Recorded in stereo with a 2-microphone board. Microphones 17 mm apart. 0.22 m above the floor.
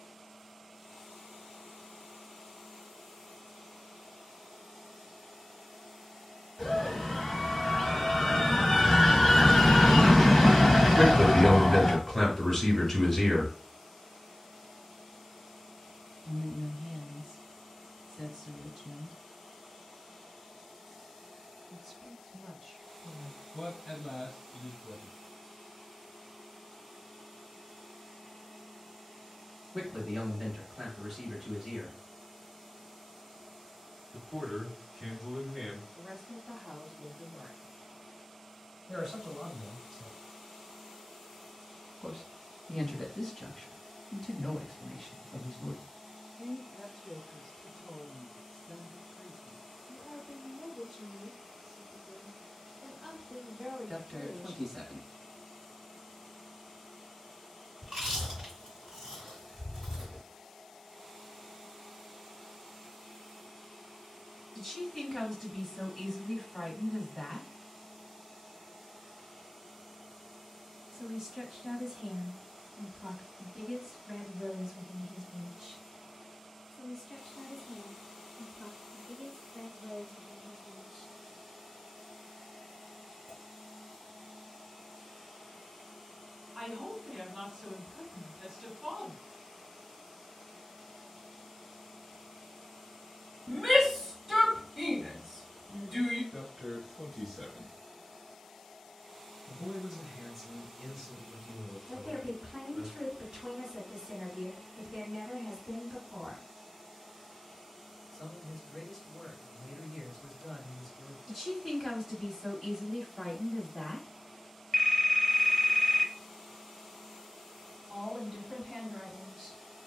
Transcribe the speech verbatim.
Quickly, the young inventor clamped the receiver to his ear. "I'm in your hands," said Sir Richmond. "It speaks much for me." But at last it is ready. Quickly, the young inventor clamped the receiver to his ear. The porter, candle in hand. "The rest of the house will be mine." "There are such a lot of them," so. Of course, he entered at this juncture and took no explanation of his work. "Think that Jokers to home extended prison. You have been noble to me, citizen, and I've been very Chapter twenty-seven. Did she think I was to be so easily frightened as that? So he stretched out his hand and plucked the biggest red rose within his reach. So he stretched out his hand and plucked the biggest red rose within his reach. I hope they are not so impertinent as to fall. Mister Penis! Do you... Chapter twenty-seven. The boy was a handsome, innocent-looking little fellow. Let there be plain truth between us at this interview, if there never has been before. Some of his greatest work in later years was done in this group. Did she think I was to be so easily frightened as that? All in different handwritings.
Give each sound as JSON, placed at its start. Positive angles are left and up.
{"t": 6.6, "sound": "a scream", "side_deg": -5, "distance_m": 1.3}
{"t": 11.0, "sound": "a man speaking", "side_deg": 5, "distance_m": 1.5}
{"t": 16.2, "sound": "a woman speaking", "side_deg": -45, "distance_m": 2.0}
{"t": 21.7, "sound": "a woman speaking", "side_deg": -25, "distance_m": 1.1}
{"t": 23.5, "sound": "a man speaking", "side_deg": 25, "distance_m": 1.2}
{"t": 29.7, "sound": "a man speaking", "side_deg": -20, "distance_m": 1.2}
{"t": 34.1, "sound": "a man speaking", "side_deg": -25, "distance_m": 1.5}
{"t": 35.9, "sound": "a woman speaking", "side_deg": -20, "distance_m": 1.3}
{"t": 38.9, "sound": "a man speaking", "side_deg": -45, "distance_m": 2.0}
{"t": 42.0, "sound": "a man speaking", "side_deg": -5, "distance_m": 1.1}
{"t": 46.4, "sound": "a woman speaking", "side_deg": 15, "distance_m": 1.1}
{"t": 49.9, "sound": "a woman speaking", "side_deg": -35, "distance_m": 1.7}
{"t": 53.9, "sound": "a man speaking", "side_deg": -20, "distance_m": 1.0}
{"t": 57.8, "sound": "chewing", "side_deg": -50, "distance_m": 1.7}
{"t": 64.5, "sound": "a woman speaking", "side_deg": 5, "distance_m": 1.2}
{"t": 70.9, "sound": "a woman speaking", "side_deg": -30, "distance_m": 1.1}
{"t": 76.7, "sound": "a woman speaking", "side_deg": 10, "distance_m": 1.3}
{"t": 83.3, "sound": "a clink", "side_deg": -30, "distance_m": 1.4}
{"t": 86.5, "sound": "a woman speaking", "side_deg": -40, "distance_m": 1.5}
{"t": 93.5, "sound": "a shout", "side_deg": -30, "distance_m": 1.9}
{"t": 96.3, "sound": "a man speaking", "side_deg": -10, "distance_m": 1.0}
{"t": 99.5, "sound": "a man speaking", "side_deg": -15, "distance_m": 1.9}
{"t": 101.9, "sound": "a woman speaking", "side_deg": -35, "distance_m": 1.7}
{"t": 108.1, "sound": "a man speaking", "side_deg": 0, "distance_m": 1.3}
{"t": 111.3, "sound": "a woman speaking", "side_deg": -15, "distance_m": 0.9}
{"t": 114.7, "sound": "a phone ringing", "side_deg": 5, "distance_m": 0.6}
{"t": 117.9, "sound": "a woman speaking", "side_deg": -35, "distance_m": 1.6}